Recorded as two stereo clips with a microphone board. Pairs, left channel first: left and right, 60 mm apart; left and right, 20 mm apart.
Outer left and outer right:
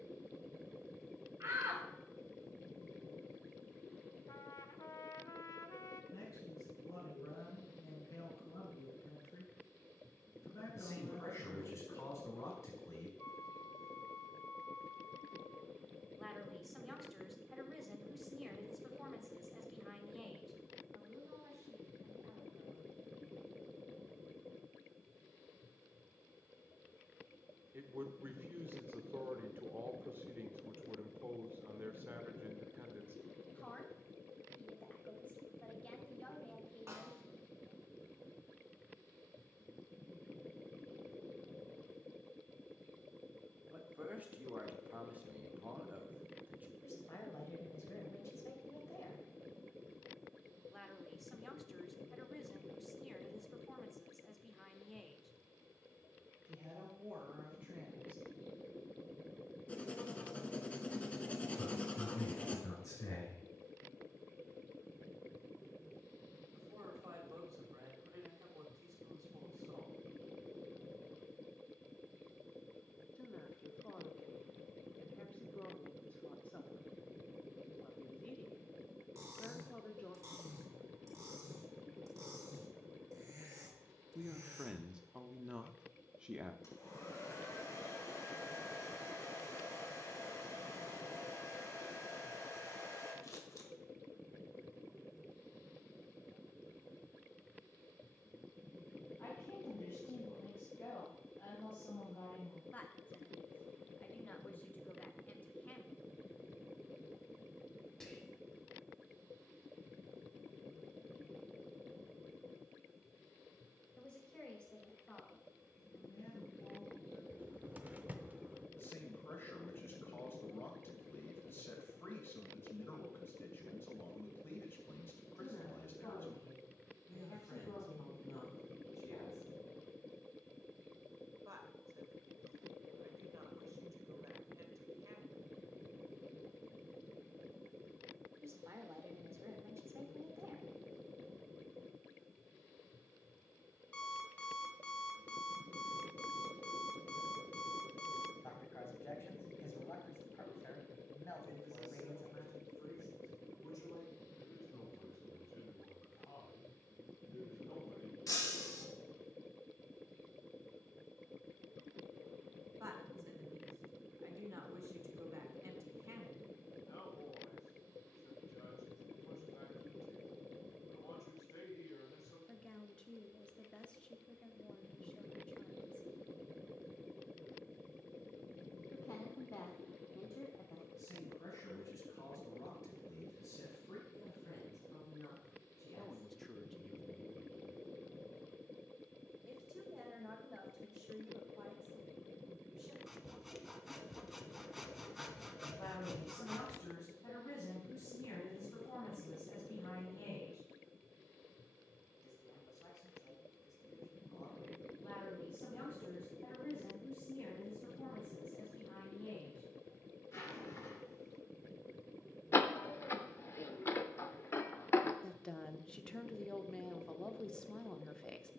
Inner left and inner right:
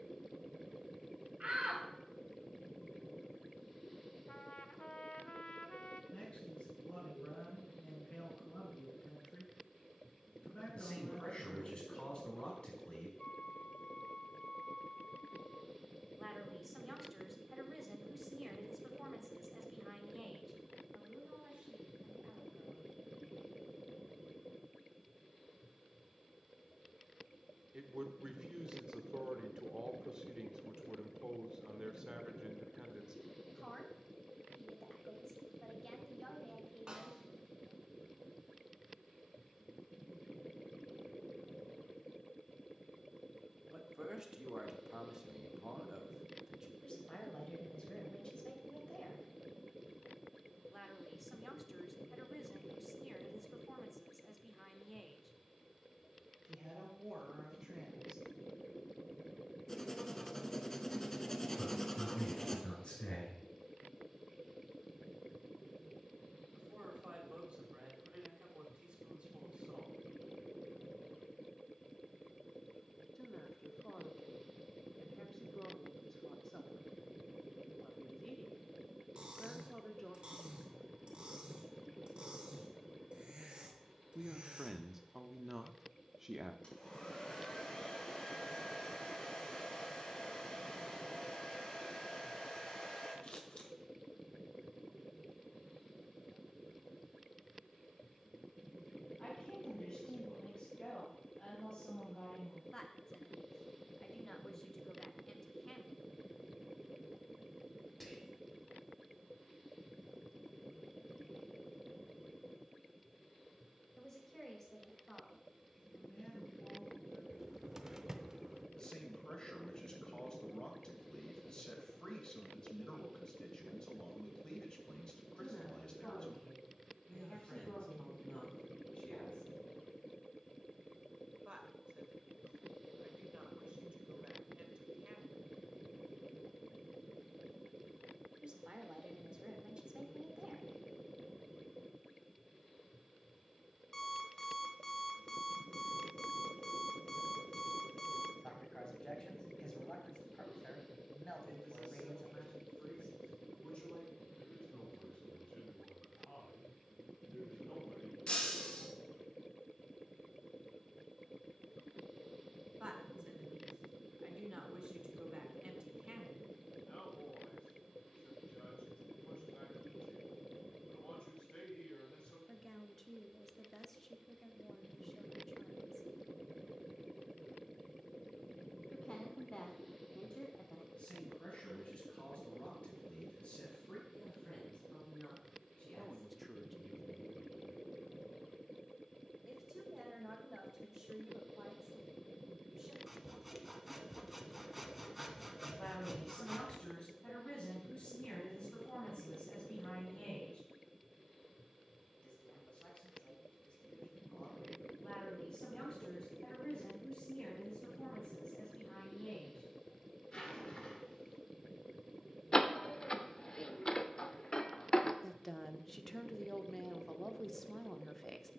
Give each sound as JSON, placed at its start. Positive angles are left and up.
{"t": 1.4, "sound": "a shout", "side_deg": -60, "distance_m": 3.0}
{"t": 4.3, "sound": "a trumpet", "side_deg": 75, "distance_m": 0.7}
{"t": 6.1, "sound": "a man speaking", "side_deg": 75, "distance_m": 5.0}
{"t": 10.7, "sound": "a man speaking", "side_deg": 55, "distance_m": 4.5}
{"t": 13.2, "sound": "a flute", "side_deg": 65, "distance_m": 1.0}
{"t": 16.2, "sound": "a woman speaking", "side_deg": 0, "distance_m": 2.0}
{"t": 20.9, "sound": "a woman speaking", "side_deg": -65, "distance_m": 3.5}
{"t": 27.7, "sound": "a man speaking", "side_deg": -35, "distance_m": 1.2}
{"t": 33.5, "sound": "a woman speaking", "side_deg": 20, "distance_m": 1.6}
{"t": 36.9, "sound": "a snare drum", "side_deg": -50, "distance_m": 1.7}
{"t": 43.7, "sound": "a man speaking", "side_deg": -30, "distance_m": 1.5}
{"t": 46.8, "sound": "a woman speaking", "side_deg": 50, "distance_m": 2.5}
{"t": 50.7, "sound": "a woman speaking", "side_deg": 0, "distance_m": 1.1}
{"t": 56.5, "sound": "a woman speaking", "side_deg": -25, "distance_m": 1.9}
{"t": 59.7, "sound": "writing", "side_deg": 25, "distance_m": 1.0}
{"t": 61.6, "sound": "a man speaking", "side_deg": 70, "distance_m": 4.5}
{"t": 66.5, "sound": "a man speaking", "side_deg": -65, "distance_m": 3.0}
{"t": 73.2, "sound": "a woman speaking", "side_deg": 25, "distance_m": 0.9}
{"t": 79.2, "sound": "cutlery clinking", "side_deg": -60, "distance_m": 3.0}
{"t": 84.2, "sound": "a man speaking", "side_deg": -15, "distance_m": 0.6}
{"t": 86.6, "sound": "a hair dryer", "side_deg": 60, "distance_m": 5.5}
{"t": 93.2, "sound": "scissors", "side_deg": 60, "distance_m": 1.6}
{"t": 99.2, "sound": "a woman speaking", "side_deg": 50, "distance_m": 3.0}
{"t": 102.7, "sound": "a woman speaking", "side_deg": 25, "distance_m": 1.2}
{"t": 108.0, "sound": "whispering", "side_deg": 10, "distance_m": 1.3}
{"t": 114.0, "sound": "a woman speaking", "side_deg": 25, "distance_m": 2.0}
{"t": 115.8, "sound": "a woman speaking", "side_deg": 75, "distance_m": 6.0}
{"t": 117.3, "sound": "a cupboard door", "side_deg": -30, "distance_m": 0.7}
{"t": 118.8, "sound": "a man speaking", "side_deg": 40, "distance_m": 2.5}
{"t": 125.4, "sound": "a woman speaking", "side_deg": 75, "distance_m": 6.0}
{"t": 127.1, "sound": "a man speaking", "side_deg": 65, "distance_m": 5.5}
{"t": 131.4, "sound": "a woman speaking", "side_deg": -60, "distance_m": 1.7}
{"t": 138.4, "sound": "a woman speaking", "side_deg": -50, "distance_m": 1.4}
{"t": 143.9, "sound": "an alarm clock", "side_deg": 20, "distance_m": 1.8}
{"t": 148.4, "sound": "a man speaking", "side_deg": 45, "distance_m": 3.0}
{"t": 151.4, "sound": "a man speaking", "side_deg": 75, "distance_m": 5.5}
{"t": 154.4, "sound": "a man speaking", "side_deg": 65, "distance_m": 3.5}
{"t": 158.3, "sound": "breaking glass", "side_deg": 75, "distance_m": 3.5}
{"t": 162.8, "sound": "a woman speaking", "side_deg": -55, "distance_m": 2.0}
{"t": 166.8, "sound": "a man speaking", "side_deg": 75, "distance_m": 4.0}
{"t": 172.5, "sound": "a woman speaking", "side_deg": 15, "distance_m": 1.1}
{"t": 178.9, "sound": "a woman speaking", "side_deg": 55, "distance_m": 1.1}
{"t": 180.9, "sound": "a man speaking", "side_deg": 75, "distance_m": 5.0}
{"t": 184.1, "sound": "a man speaking", "side_deg": 60, "distance_m": 5.0}
{"t": 186.0, "sound": "a man speaking", "side_deg": 5, "distance_m": 1.1}
{"t": 189.5, "sound": "a woman speaking", "side_deg": -20, "distance_m": 1.9}
{"t": 193.1, "sound": "sawing", "side_deg": -5, "distance_m": 1.2}
{"t": 195.8, "sound": "a woman speaking", "side_deg": 75, "distance_m": 3.5}
{"t": 202.2, "sound": "a man speaking", "side_deg": 75, "distance_m": 5.0}
{"t": 205.0, "sound": "a woman speaking", "side_deg": 50, "distance_m": 3.0}
{"t": 210.3, "sound": "a zipper", "side_deg": 50, "distance_m": 2.5}
{"t": 212.5, "sound": "a door slam", "side_deg": 40, "distance_m": 0.7}
{"t": 215.2, "sound": "a woman speaking", "side_deg": 10, "distance_m": 0.8}